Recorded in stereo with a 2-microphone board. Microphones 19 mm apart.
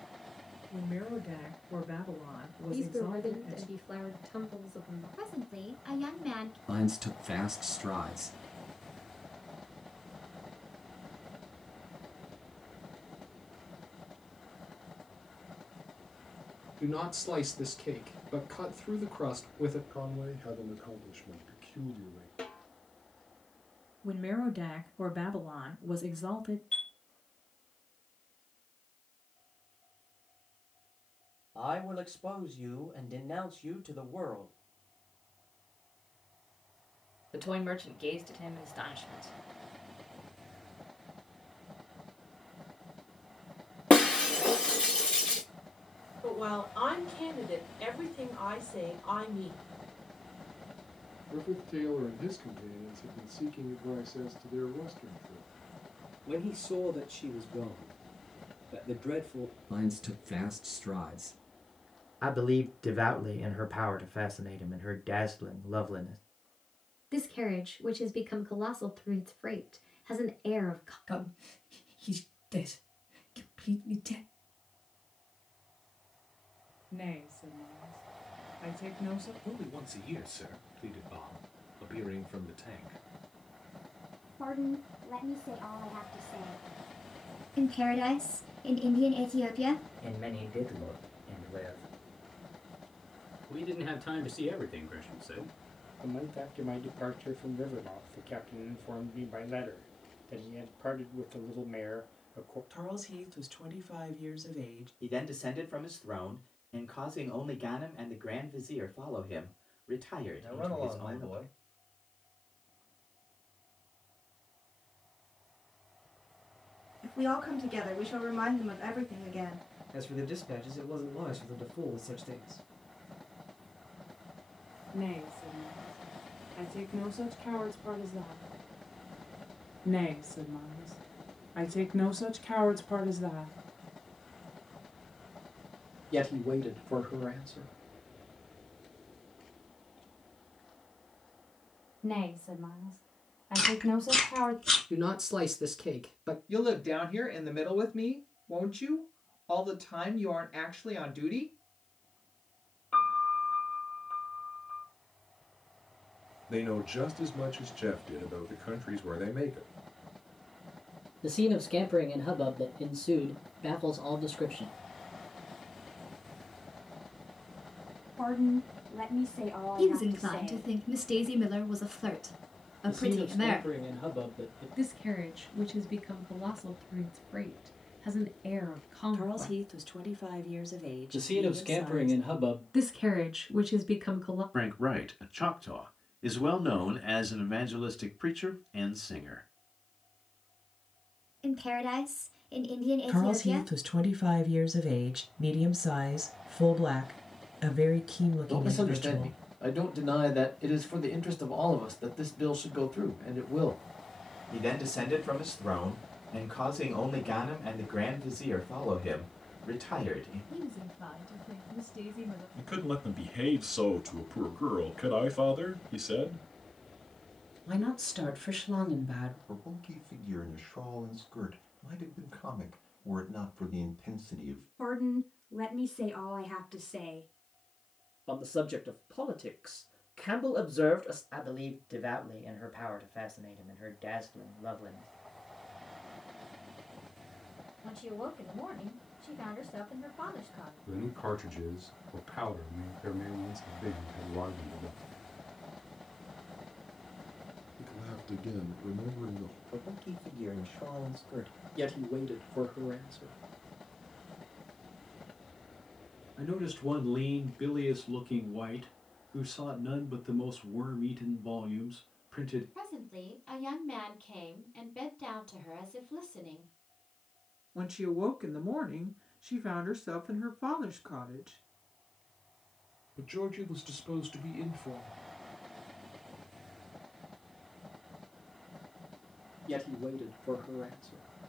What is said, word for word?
When Merodach, or Babylon, was These exalted and deflowered tumbles of them. Presently, a young man... Lines took vast strides. Do not slice this cake, but cut through the crust with it. Conway had an accomplishment peculiarly. When Merodach, or Babylon, was exalted... I will expose you and denounce you to the world. The toy merchant gazed at him in astonishment. But while I'm candidate, everything I say, I mean. Griffith Taylor and his companions had been seeking advice as to their western trip. When he saw that she was gone, that the dreadful... Lines took vast strides. I believed devoutly in her power to fascinate him and her dazzling loveliness. This carriage, which has become colossal through its freight, has an air of... Come, he's dead. Completely dead. Nay, said Miles. I take no such... Only once a year, sir, pleaded Bob, appearing from the tank. Pardon, let me say all I have to say. In paradise, in Indian Ethiopia. And many did look and live. We didn't have time to see everything, Gresham said. A month after my departure from Rivermouth, the captain informed me by letter that he had parted with the little mare. Charles Heath was twenty-five years of age. He then descended from his throne, and causing only Ganem and the Grand Vizier follow him, retired now into run along, his own boy. If we all come together, we shall remind them of everything again. As for the dispatches, it wasn't wise for them to fool with such things. Nay, said Miles. I take no such coward's part as that. Nay, said Miles. I take no such coward's part as that. Yet he waited for her answer. Nay, said Miles. I take no such coward. Do not slice this cake, but... You'll live down here in the middle with me, won't you? All the time you aren't actually on duty? They know just as much as Jeff did about the countries where they make it. The scene of scampering and hubbub that ensued baffles all description. Pardon, let me say all I have to say. He was inclined to think Miss Daisy Miller was a flirt. A the pretty scene of scampering and hubbub that... This carriage, which has become colossal through its freight, has an air of conquest. Charles Heath was twenty-five years of age. The scene of scampering size. and hubbub... This carriage, which has become colossal... Frank Wright, a Choctaw, is well known as an evangelistic preacher and singer. In paradise, in Indian Ethiopia... Charles Heath was twenty-five years of age, medium size, full black, a very keen-looking individual. Don't misunderstand me. I don't deny that it is for the interest of all of us that this bill should go through, and it will. He then descended from his throne, and causing only Ganem and the Grand Vizier follow him, retired. He was inclined to think Miss Daisy Miller... You couldn't let them behave so to a poor girl, could I, Father? He said. Why not start for Schlangenbad? Her bulky figure in a shawl and skirt might have been comic, were it not for the intensity of... Pardon, let me say all I have to say. On the subject of politics, Campbell observed as I believed devoutly in her power to fascinate him and her dazzling loveliness. When she awoke in the morning, she found herself in her father's cot. The new cartridges or powder there may once have been had widened enough. He laughed again, remembering the bulky figure in shawl and skirt. Yet he waited for her answer. I noticed one lean, bilious-looking wight who sought none but the most worm-eaten volumes printed. Presently, a young man came and bent down to her as if listening. When she awoke in the morning, she found herself in her father's cottage. But Georgie was disposed to be informed. Yet he waited for her answer.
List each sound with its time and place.
0.7 s a woman speaking: 25° left (ahead or behind), 1.6 m
2.7 s a woman speaking: 20° right (ahead or behind), 1.5 m
5.2 s a woman speaking: 25° right (ahead or behind), 1.3 m
6.7 s a man speaking: 15° right (ahead or behind), 1.1 m
16.8 s a man speaking: 15° left (ahead or behind), 1.4 m
19.9 s a man speaking: 25° left (ahead or behind), 1.4 m
22.4 s a snare drum: 70° left (ahead or behind), 1.3 m
24.0 s a woman speaking: 25° left (ahead or behind), 1.1 m
26.7 s a chime: 55° left (ahead or behind), 2.5 m
31.6 s a man speaking: 55° left (ahead or behind), 3 m
37.3 s a woman speaking: 35° left (ahead or behind), 1.3 m
43.9 s breaking glass: 80° left, 1.4 m
46.2 s a woman speaking: 65° left (ahead or behind), 3 m
51.3 s a man speaking: 25° left (ahead or behind), 1.3 m
56.3 s a man speaking: 50° left (ahead or behind), 2.5 m
59.7 s a man speaking: 15° right (ahead or behind), 1.8 m
62.2 s a man speaking: 5° left (ahead or behind), 1.3 m
67.1 s a woman speaking: 30° left (ahead or behind), 1.7 m
71.1 s a man speaking: 35° left (ahead or behind), 1.9 m
76.9 s a woman speaking: 45° left (ahead or behind), 1.8 m
79.4 s a man speaking: 40° left (ahead or behind), 2.0 m
84.4 s a woman speaking: 65° left (ahead or behind), 3 m
87.6 s a woman speaking: 40° left (ahead or behind), 1.9 m
90.0 s a man speaking: 40° left (ahead or behind), 1.5 m
93.5 s a man speaking: 15° left (ahead or behind), 1.3 m
96.0 s a man speaking: 45° left (ahead or behind), 1.6 m
102.7 s a woman speaking: centre (ahead or behind), 1.2 m
105.0 s a man speaking: 65° left (ahead or behind), 2.5 m
110.4 s a man speaking: 55° left (ahead or behind), 3 m
117.0 s a woman speaking: 25° left (ahead or behind), 1.9 m
119.9 s a man speaking: 15° left (ahead or behind), 1.7 m
124.9 s a woman speaking: 35° left (ahead or behind), 1.6 m
129.8 s a woman speaking: 40° left (ahead or behind), 1.3 m
136.1 s a man speaking: 60° left (ahead or behind), 2 m
142.0 s a woman speaking: 55° left (ahead or behind), 2.5 m
143.6 s chewing: 35° left (ahead or behind), 1.2 m
144.9 s a man speaking: 25° right (ahead or behind), 1.1 m
146.5 s a woman speaking: 35° left (ahead or behind), 1.7 m
152.9 s a piano: 70° left (ahead or behind), 1.1 m
156.5 s a man speaking: 5° left (ahead or behind), 1.1 m
161.2 s a man speaking: 45° left (ahead or behind), 2.5 m
168.2 s a woman speaking: 55° left (ahead or behind), 3 m
169.8 s a woman speaking: 10° left (ahead or behind), 1.0 m
172.9 s a man speaking: 40° left (ahead or behind), 1.5 m
174.8 s a woman speaking: 5° right (ahead or behind), 1.7 m
179.1 s a woman speaking: 20° left (ahead or behind), 1.1 m
181.1 s a man speaking: 50° left (ahead or behind), 2.0 m
182.7 s a woman speaking: 15° right (ahead or behind), 1.1 m
184.5 s a man speaking: 15° left (ahead or behind), 1.1 m
191.4 s a woman speaking: 10° left (ahead or behind), 1.3 m
193.1 s a woman speaking: 15° right (ahead or behind), 1.3 m
198.5 s a man speaking: 50° left (ahead or behind), 2.5 m
204.5 s a man speaking: 55° left (ahead or behind), 2.5 m
210.5 s a woman speaking: 65° left (ahead or behind), 2.5 m
212.6 s a man speaking: centre (ahead or behind), 1.2 m
217.7 s a woman speaking: 30° left (ahead or behind), 1.6 m
219.5 s a man speaking: 60° left (ahead or behind), 2 m
224.8 s a woman speaking: 35° left (ahead or behind), 2 m
228.3 s a man speaking: 45° left (ahead or behind), 2 m
231.3 s a man speaking: 35° left (ahead or behind), 1.9 m
237.8 s a woman speaking: 45° left (ahead or behind), 1.9 m
240.9 s a man speaking: 10° left (ahead or behind), 1.6 m
247.8 s a man speaking: 25° left (ahead or behind), 1.5 m
249.7 s a man speaking: 60° left (ahead or behind), 2.5 m
251.8 s a man speaking: 40° left (ahead or behind), 1.5 m
256.4 s a man speaking: 15° left (ahead or behind), 1.3 m
262.8 s a woman speaking: 55° left (ahead or behind), 3 m
267.8 s a woman speaking: 20° right (ahead or behind), 1.2 m
273.2 s a woman speaking: 15° left (ahead or behind), 1.6 m
279.7 s a man speaking: 60° left (ahead or behind), 2.5 m